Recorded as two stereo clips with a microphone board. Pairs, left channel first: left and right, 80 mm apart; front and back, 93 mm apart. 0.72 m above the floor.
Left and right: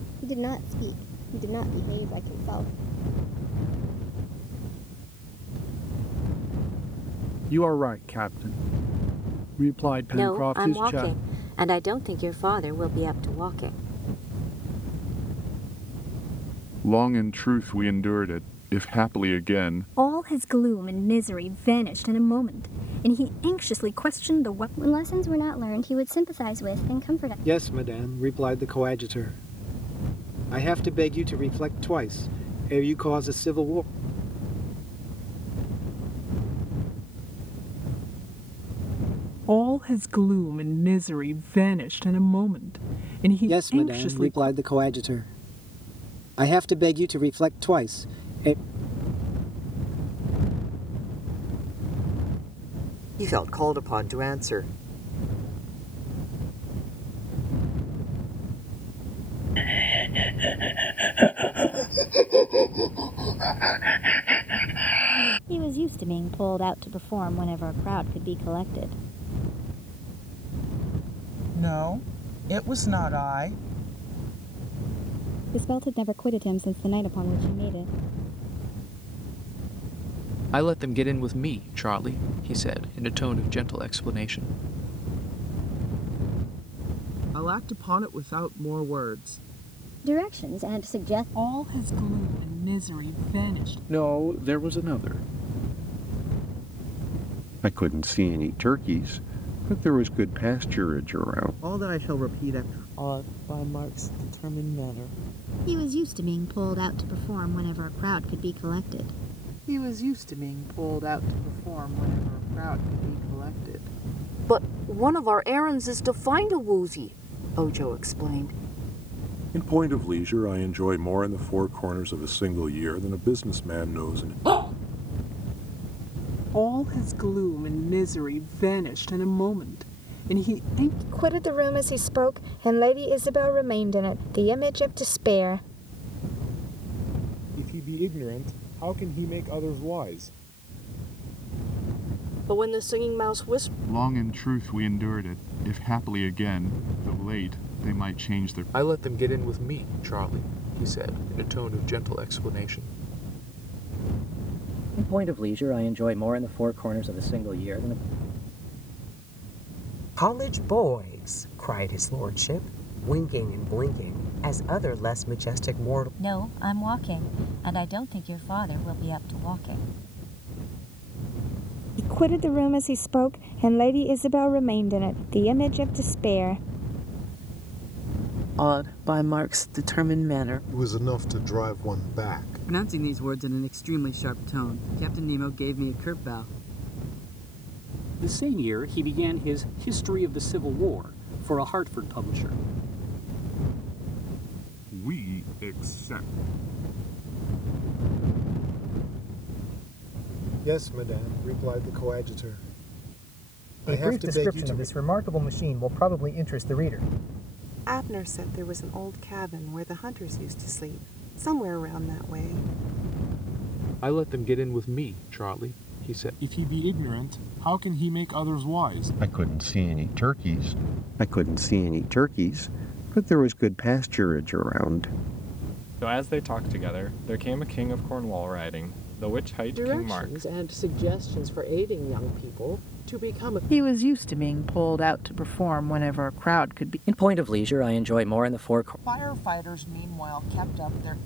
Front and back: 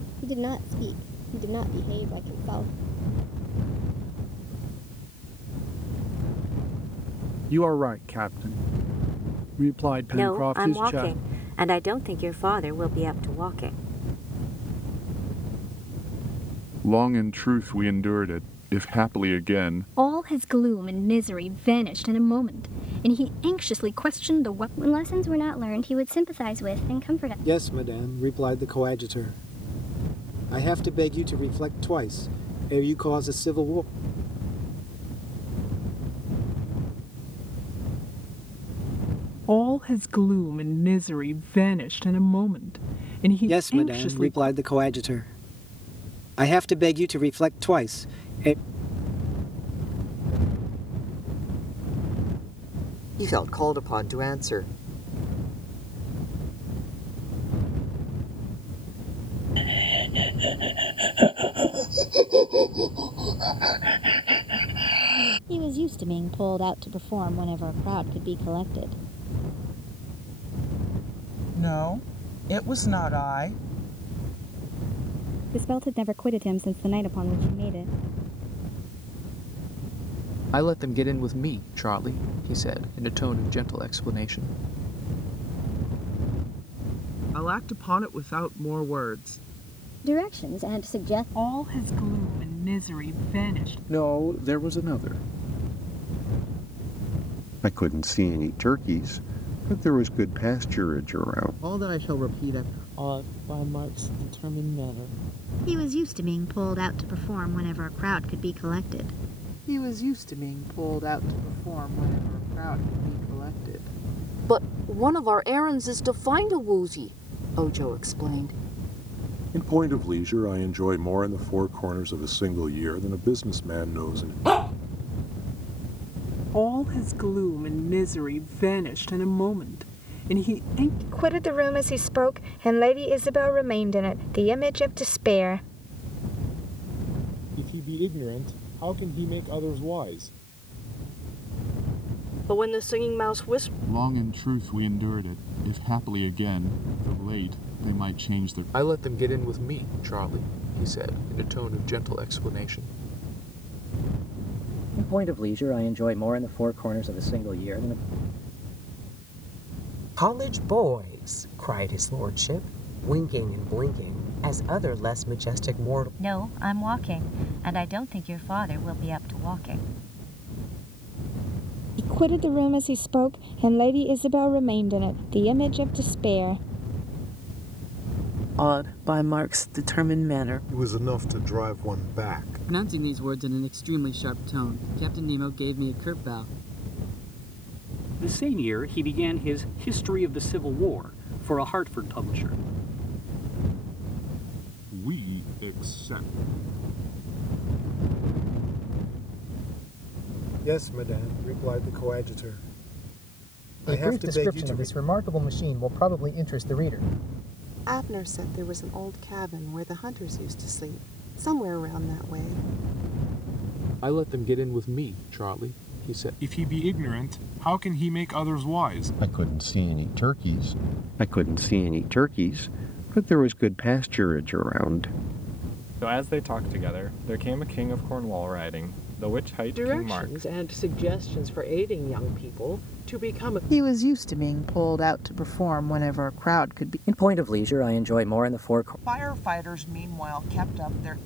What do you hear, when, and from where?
0.2 s a woman speaking: 140° left; by 2.7 s 135° left
7.5 s a man speaking: 135° left
10.1 s a woman speaking: 115° right
16.8 s a man speaking: 135° left
20.0 s a woman speaking: 115° left
24.8 s a woman speaking: 75° left
27.4 s a man speaking: 20° left
39.5 s a woman speaking: 55° right
43.5 s a man speaking: 90° right
53.2 s a woman speaking: 40° right
59.6 s laughter: 165° left
65.5 s a woman speaking: 160° left
71.5 s a woman speaking: 45° right
75.5 s a woman speaking: 110° left
80.5 s a woman speaking: 10° left
87.3 s a woman speaking: 75° right
90.0 s a woman speaking: 40° right
91.3 s a woman speaking: 75° right
93.9 s a man speaking: 30° right
97.6 s a man speaking: 35° right
101.6 s a man speaking: 145° right
103.0 s a woman speaking: 140° left
105.7 s a woman speaking: 100° right
109.7 s a woman speaking: 45° right
114.5 s a woman speaking: 140° right
119.5 s a man speaking: 140° right
124.5 s a dog barking: 90° right
126.5 s a woman speaking: 60° left
131.0 s a woman speaking: 100° right
137.6 s a man speaking: 140° right
142.5 s a woman speaking: 75° right
143.9 s a man speaking: 165° left
148.7 s a woman speaking: 135° right
155.0 s a man speaking: 35° right
160.2 s a woman speaking: 135° left
166.2 s a woman speaking: 105° left
172.0 s a woman speaking: 155° left
178.6 s a woman speaking: 125° right
180.7 s a man speaking: 125° left
182.7 s a man speaking: 140° left
188.2 s a man speaking: 70° right
194.9 s a man speaking: 150° left
200.6 s a man speaking: 55° right
203.9 s a man speaking: 35° left
207.9 s a woman speaking: 140° right
214.0 s a woman speaking: 165° left
216.4 s a man speaking: 90° right
219.2 s a man speaking: 15° right
221.2 s a man speaking: 60° left
226.0 s a man speaking: 150° left
229.7 s a woman speaking: 75° right
233.7 s a woman speaking: 30° left
237.1 s a man speaking: 10° left
239.1 s a woman speaking: 100° left